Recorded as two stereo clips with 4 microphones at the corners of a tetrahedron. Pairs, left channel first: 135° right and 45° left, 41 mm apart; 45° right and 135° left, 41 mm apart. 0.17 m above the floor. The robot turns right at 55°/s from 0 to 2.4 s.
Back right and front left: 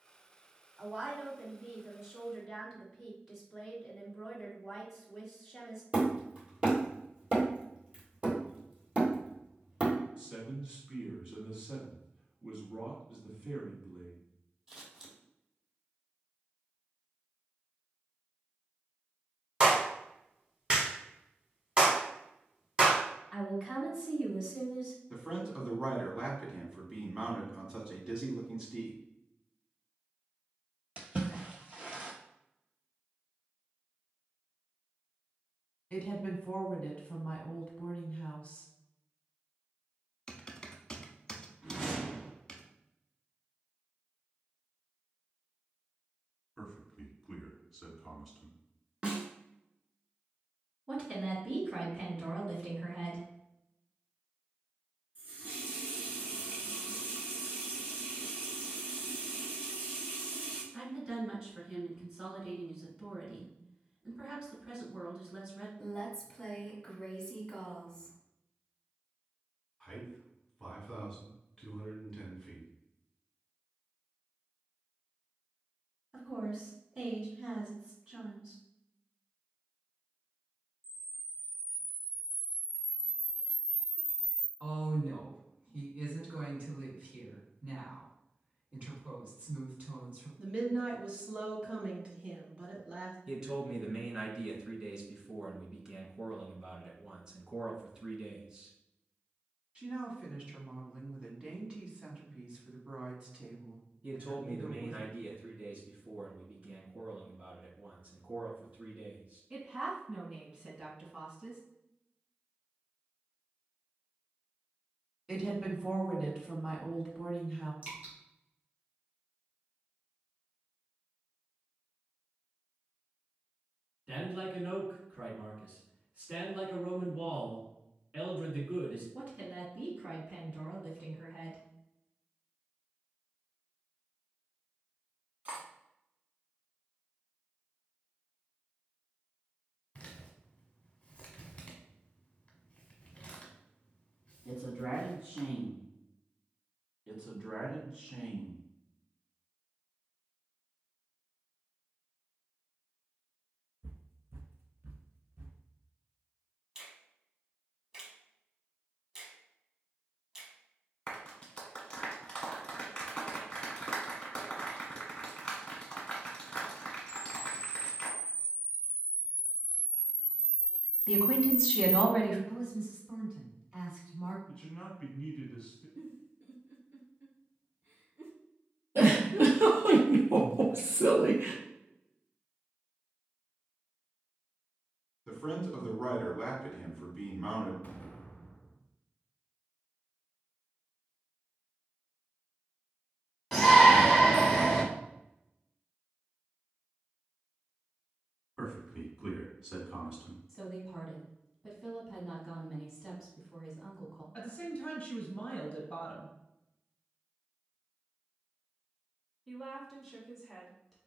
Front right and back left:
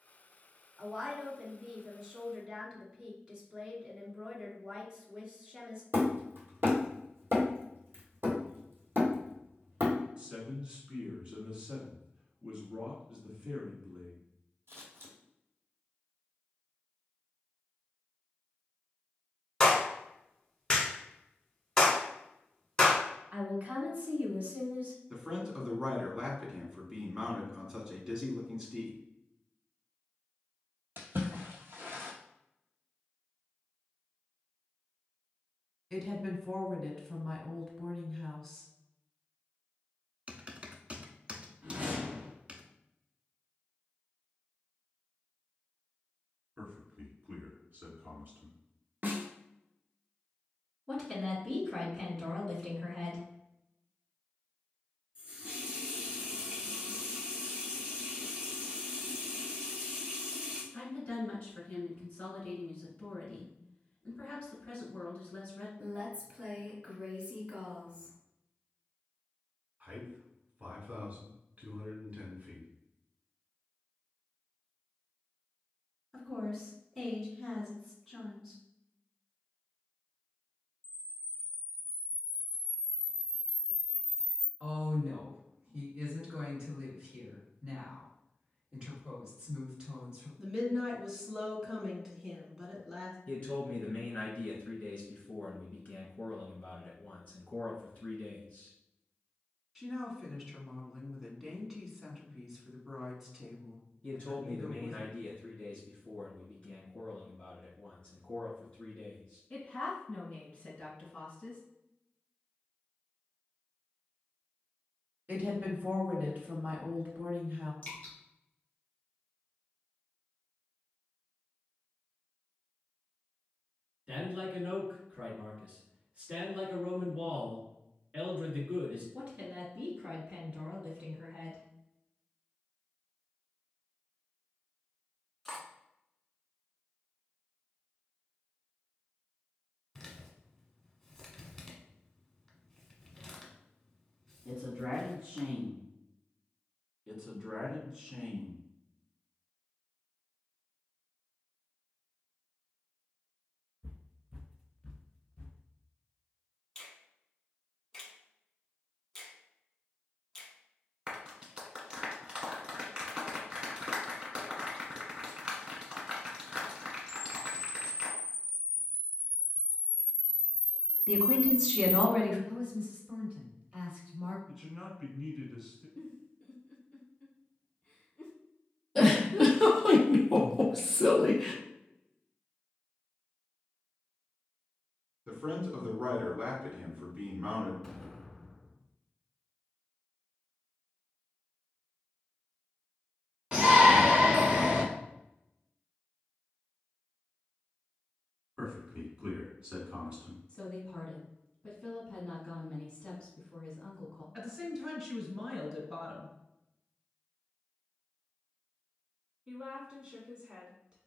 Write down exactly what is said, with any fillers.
A wide-open V from the shoulder down to the peak displayed an embroidered white Swiss chemise. Seven spears, and the seventh was wrought as the fairy blade. I will come and see you as soon as... The friends of the rider laughed at him for being mounted on such a dizzy-looking steed. It had been forwarded from my old boarding house. Perfectly clear, said Thomaston. What can that be? Cried Pandora, lifting her head. I had done much for him in consolidating his authority, and perhaps the present world is less red. Let's play Gracie Galls. Height, five thousand two hundred ten feet. Of course, age has its charms. Oh no, he isn't going to live here now, interposed smooth tones from... The midnight was slow coming to him, but at last... He had told me the main idea three days before, and we began quarreling about it at once, and quarreled for three days. She now finished her modeling with a dainty centerpiece for the bride's table. He had told me the main idea three days before, and we began quarreling about it at once, and quarreled for three days. It hath no name, said Doctor Faustus. It had been forwarded from my old boarding house. Stand like an oak, cried Marcus. Stand like a Roman wall. Eldred the Good is... What can that be? Cried Pandora, lifting her head. It's a dratted shame. It's a dratted shame. The acquaintance she had already... How is Missus Thornton? Asked Mark. It should not be needed as... Oh, silly. The friends of the rider laughed at him for being mounted. Perfectly clear, said Coniston. So they parted, but Philip had not gone many steps before his uncle called. At the same time, she was mild at bottom. He laughed and shook his head.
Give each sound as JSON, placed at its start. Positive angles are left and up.
{"t": 0.8, "sound": "a woman speaking", "azimuth_deg": 15, "distance_m": 1.2}
{"t": 5.9, "sound": "hammering", "azimuth_deg": 100, "distance_m": 1.5}
{"t": 10.2, "sound": "a man speaking", "azimuth_deg": 90, "distance_m": 1.3}
{"t": 14.7, "sound": "scissors", "azimuth_deg": 120, "distance_m": 1.3}
{"t": 19.6, "sound": "a clap", "azimuth_deg": 15, "distance_m": 1.1}
{"t": 23.3, "sound": "a woman speaking", "azimuth_deg": 110, "distance_m": 1.2}
{"t": 25.1, "sound": "a man speaking", "azimuth_deg": 75, "distance_m": 1.1}
{"t": 31.0, "sound": "a splash", "azimuth_deg": 105, "distance_m": 1.1}
{"t": 35.9, "sound": "a woman speaking", "azimuth_deg": -135, "distance_m": 1.2}
{"t": 40.3, "sound": "typing on a keyboard", "azimuth_deg": 165, "distance_m": 0.6}
{"t": 41.6, "sound": "a whoosh", "azimuth_deg": 110, "distance_m": 1.7}
{"t": 46.6, "sound": "a man speaking", "azimuth_deg": 125, "distance_m": 1.9}
{"t": 49.0, "sound": "a snare drum", "azimuth_deg": 105, "distance_m": 1.0}
{"t": 50.9, "sound": "a woman speaking", "azimuth_deg": 35, "distance_m": 2.0}
{"t": 55.1, "sound": "a running tap", "azimuth_deg": 70, "distance_m": 1.5}
{"t": 60.7, "sound": "a woman speaking", "azimuth_deg": -5, "distance_m": 1.6}
{"t": 65.8, "sound": "a woman speaking", "azimuth_deg": 160, "distance_m": 1.2}
{"t": 69.8, "sound": "a man speaking", "azimuth_deg": 145, "distance_m": 1.1}
{"t": 76.1, "sound": "a woman speaking", "azimuth_deg": 45, "distance_m": 1.6}
{"t": 80.8, "sound": "a camera shutter", "azimuth_deg": 150, "distance_m": 0.7}
{"t": 84.6, "sound": "a woman speaking", "azimuth_deg": 75, "distance_m": 2.0}
{"t": 90.4, "sound": "a woman speaking", "azimuth_deg": 60, "distance_m": 1.1}
{"t": 93.3, "sound": "a man speaking", "azimuth_deg": -15, "distance_m": 1.8}
{"t": 99.8, "sound": "a woman speaking", "azimuth_deg": 50, "distance_m": 1.0}
{"t": 104.0, "sound": "a man speaking", "azimuth_deg": 10, "distance_m": 2.0}
{"t": 109.5, "sound": "a woman speaking", "azimuth_deg": 0, "distance_m": 1.9}
{"t": 115.3, "sound": "a woman speaking", "azimuth_deg": 110, "distance_m": 1.5}
{"t": 117.8, "sound": "dripping", "azimuth_deg": 10, "distance_m": 1.8}
{"t": 124.1, "sound": "a man speaking", "azimuth_deg": 85, "distance_m": 1.7}
{"t": 129.1, "sound": "a woman speaking", "azimuth_deg": 75, "distance_m": 2.0}
{"t": 135.4, "sound": "cutlery clinking", "azimuth_deg": 40, "distance_m": 1.0}
{"t": 139.9, "sound": "a man speaking", "azimuth_deg": -120, "distance_m": 1.1}
{"t": 144.4, "sound": "a man speaking", "azimuth_deg": 70, "distance_m": 1.3}
{"t": 147.1, "sound": "a man speaking", "azimuth_deg": 65, "distance_m": 1.3}
{"t": 153.8, "sound": "footsteps", "azimuth_deg": 90, "distance_m": 0.5}
{"t": 156.8, "sound": "a finger snap", "azimuth_deg": 5, "distance_m": 0.8}
{"t": 161.1, "sound": "a clap", "azimuth_deg": 175, "distance_m": 1.4}
{"t": 167.1, "sound": "a camera shutter", "azimuth_deg": -100, "distance_m": 1.1}
{"t": 171.1, "sound": "a woman speaking", "azimuth_deg": 80, "distance_m": 1.0}
{"t": 172.5, "sound": "a woman speaking", "azimuth_deg": 95, "distance_m": 2.0}
{"t": 174.5, "sound": "a man speaking", "azimuth_deg": -150, "distance_m": 1.1}
{"t": 176.0, "sound": "a giggle", "azimuth_deg": 20, "distance_m": 1.2}
{"t": 178.9, "sound": "a giggle", "azimuth_deg": 35, "distance_m": 1.0}
{"t": 185.3, "sound": "a man speaking", "azimuth_deg": 135, "distance_m": 1.2}
{"t": 187.8, "sound": "an explosion", "azimuth_deg": -125, "distance_m": 0.6}
{"t": 193.5, "sound": "a shout", "azimuth_deg": 130, "distance_m": 1.0}
{"t": 198.6, "sound": "a man speaking", "azimuth_deg": 95, "distance_m": 1.8}
{"t": 200.5, "sound": "a woman speaking", "azimuth_deg": -30, "distance_m": 1.3}
{"t": 204.3, "sound": "a woman speaking", "azimuth_deg": -165, "distance_m": 1.5}
{"t": 209.5, "sound": "a woman speaking", "azimuth_deg": 135, "distance_m": 1.1}